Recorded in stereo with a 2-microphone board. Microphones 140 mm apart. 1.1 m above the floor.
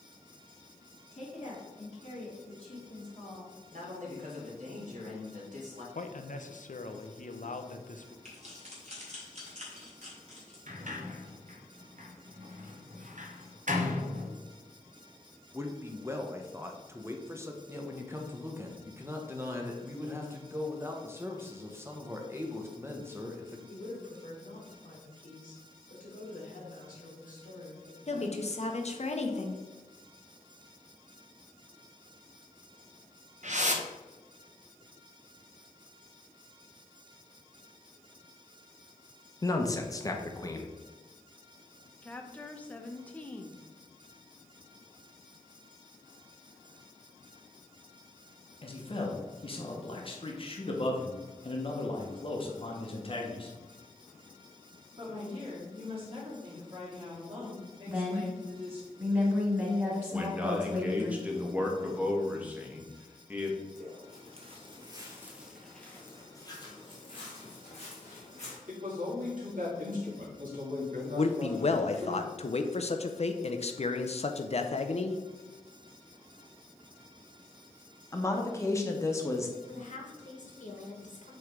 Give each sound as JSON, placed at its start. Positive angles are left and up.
{"t": 1.1, "sound": "a woman speaking", "side_deg": 50, "distance_m": 2.5}
{"t": 3.7, "sound": "a man speaking", "side_deg": -60, "distance_m": 2.0}
{"t": 6.0, "sound": "a man speaking", "side_deg": 65, "distance_m": 0.6}
{"t": 8.2, "sound": "keys jangling", "side_deg": -55, "distance_m": 2.0}
{"t": 10.7, "sound": "a sliding door", "side_deg": -65, "distance_m": 0.9}
{"t": 15.5, "sound": "a man speaking", "side_deg": -20, "distance_m": 0.7}
{"t": 17.7, "sound": "a man speaking", "side_deg": -20, "distance_m": 0.9}
{"t": 23.7, "sound": "a woman speaking", "side_deg": 70, "distance_m": 3.0}
{"t": 28.1, "sound": "a woman speaking", "side_deg": 50, "distance_m": 0.9}
{"t": 33.4, "sound": "a whoosh", "side_deg": -60, "distance_m": 0.7}
{"t": 39.4, "sound": "a man speaking", "side_deg": 25, "distance_m": 0.8}
{"t": 42.0, "sound": "a woman speaking", "side_deg": 10, "distance_m": 0.7}
{"t": 48.6, "sound": "a man speaking", "side_deg": 40, "distance_m": 1.0}
{"t": 55.0, "sound": "a woman speaking", "side_deg": -40, "distance_m": 2.5}
{"t": 57.9, "sound": "a woman speaking", "side_deg": -15, "distance_m": 2.0}
{"t": 60.1, "sound": "a man speaking", "side_deg": -10, "distance_m": 1.2}
{"t": 63.8, "sound": "footsteps", "side_deg": -60, "distance_m": 2.0}
{"t": 68.7, "sound": "a man speaking", "side_deg": -75, "distance_m": 2.5}
{"t": 71.2, "sound": "a man speaking", "side_deg": 50, "distance_m": 0.6}
{"t": 78.1, "sound": "a woman speaking", "side_deg": 20, "distance_m": 0.9}
{"t": 79.7, "sound": "a woman speaking", "side_deg": 60, "distance_m": 1.5}